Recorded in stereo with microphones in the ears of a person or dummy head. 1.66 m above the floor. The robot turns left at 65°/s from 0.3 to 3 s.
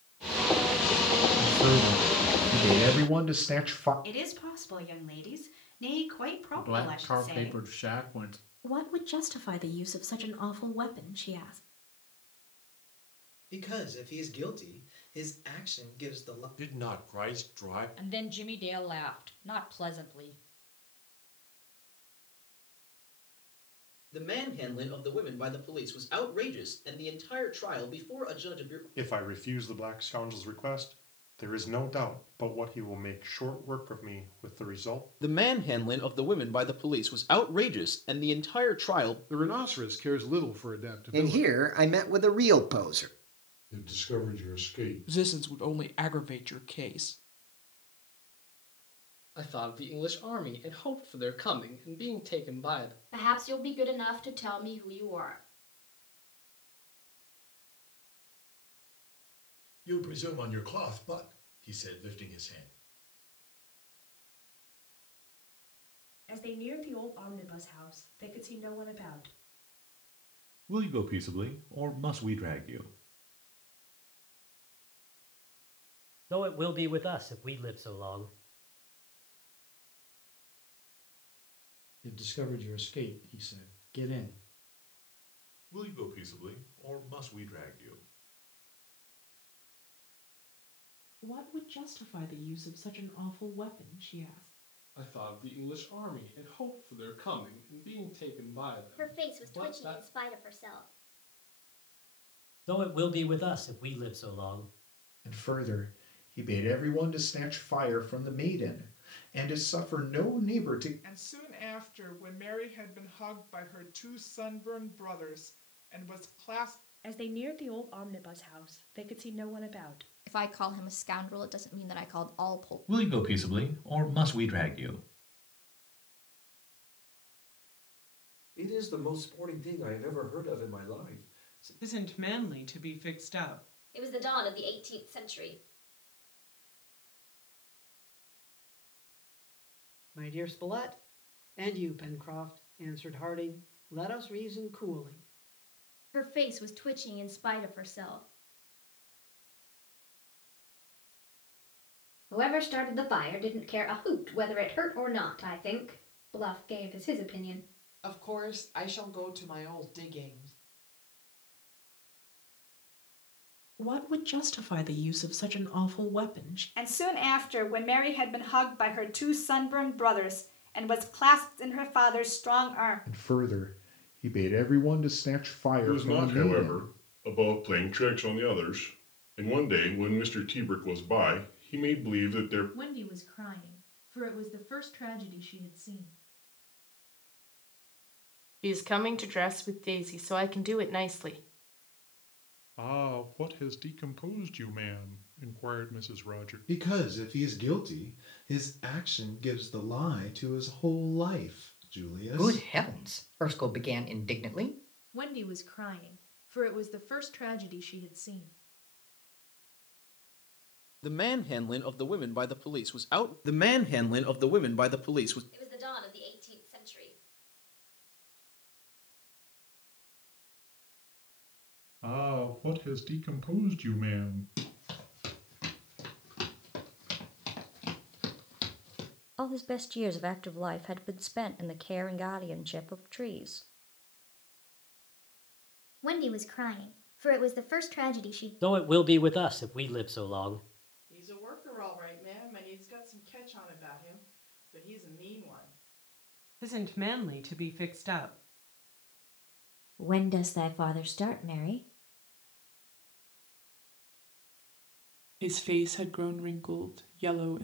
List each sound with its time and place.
1.4 s a man speaking: 70° right, 1.1 m; by 3.9 s 175° right, 1.1 m
4.0 s a woman speaking: 60° left (ahead or behind), 4 m
6.5 s a man speaking: 65° left (ahead or behind), 1.3 m
8.6 s a woman speaking: 60° left (ahead or behind), 1.3 m
13.5 s a man speaking: 40° left (ahead or behind), 3.5 m
16.6 s a man speaking: 75° left (ahead or behind), 1.7 m
18.0 s a woman speaking: 35° left (ahead or behind), 1.8 m
24.1 s a man speaking: 50° left (ahead or behind), 6.5 m
29.0 s a man speaking: 20° left (ahead or behind), 1.8 m
35.2 s a man speaking: 20° left (ahead or behind), 0.9 m
39.3 s a man speaking: 10° right (ahead or behind), 0.8 m
41.1 s a man speaking: 65° right (ahead or behind), 0.8 m
43.7 s a man speaking: 45° left (ahead or behind), 5 m
45.1 s a woman speaking: 30° left (ahead or behind), 0.9 m
49.4 s a man speaking: 25° left (ahead or behind), 1.6 m
53.1 s a woman speaking: 40° left (ahead or behind), 5.5 m
59.9 s a man speaking: 65° left (ahead or behind), 4 m
66.3 s a woman speaking: 65° left (ahead or behind), 6.5 m
70.7 s a man speaking: 35° right (ahead or behind), 0.7 m
76.3 s a man speaking: 15° right (ahead or behind), 0.9 m
82.0 s a man speaking: 35° left (ahead or behind), 1.8 m
85.7 s a man speaking: 75° left (ahead or behind), 3 m
91.2 s a woman speaking: 55° left (ahead or behind), 1.7 m
95.0 s a man speaking: 75° left (ahead or behind), 2.0 m
99.0 s a woman speaking: 25° left (ahead or behind), 2 m
102.7 s a man speaking: 75° left (ahead or behind), 1.9 m
105.2 s a man speaking: 50° left (ahead or behind), 2 m
111.0 s a woman speaking: 45° left (ahead or behind), 2.5 m
117.0 s a woman speaking: 5° right (ahead or behind), 1.3 m
120.3 s a woman speaking: 80° left, 0.7 m
122.9 s a man speaking: 5° left (ahead or behind), 1.9 m
128.6 s a man speaking: 60° left (ahead or behind), 4.5 m
131.8 s a woman speaking: 60° left (ahead or behind), 2 m
133.9 s a woman speaking: 55° left (ahead or behind), 5 m
140.2 s a man speaking: 5° left (ahead or behind), 1.8 m
146.1 s a woman speaking: 60° left (ahead or behind), 1.8 m
152.3 s a woman speaking: 50° left (ahead or behind), 3.5 m
158.0 s a woman speaking: 30° left (ahead or behind), 3.5 m
163.8 s a woman speaking: 70° left (ahead or behind), 1.5 m
166.8 s a woman speaking: 25° left (ahead or behind), 1.4 m
173.1 s a man speaking: 45° left (ahead or behind), 0.9 m
175.8 s a man speaking: 30° left (ahead or behind), 3 m
182.7 s a woman speaking: 20° left (ahead or behind), 3 m
188.6 s a woman speaking: 5° right (ahead or behind), 1.0 m
192.8 s a man speaking: 60° left (ahead or behind), 1.0 m
196.7 s a man speaking: 35° left (ahead or behind), 1.3 m
202.4 s a man speaking: centre (ahead or behind), 1.7 m
205.1 s a woman speaking: 75° left (ahead or behind), 1.5 m
211.0 s a man speaking: 25° left (ahead or behind), 0.5 m
213.4 s a man speaking: 40° left (ahead or behind), 0.6 m
215.5 s a woman speaking: 65° left (ahead or behind), 4.5 m
222.0 s a man speaking: 60° right (ahead or behind), 1.7 m
224.6 s running footsteps: 60° left (ahead or behind), 4.5 m; by 229.1 s 30° left (ahead or behind), 2.5 m
229.4 s a woman speaking: 5° right (ahead or behind), 0.5 m
236.0 s a woman speaking: 65° left (ahead or behind), 1.2 m
238.6 s a man speaking: centre (ahead or behind), 0.8 m
241.1 s a woman speaking: 45° left (ahead or behind), 4 m
246.6 s a woman speaking: 20° right (ahead or behind), 1.1 m
250.0 s a woman speaking: 45° left (ahead or behind), 0.7 m
255.4 s a woman speaking: 30° right (ahead or behind), 0.6 m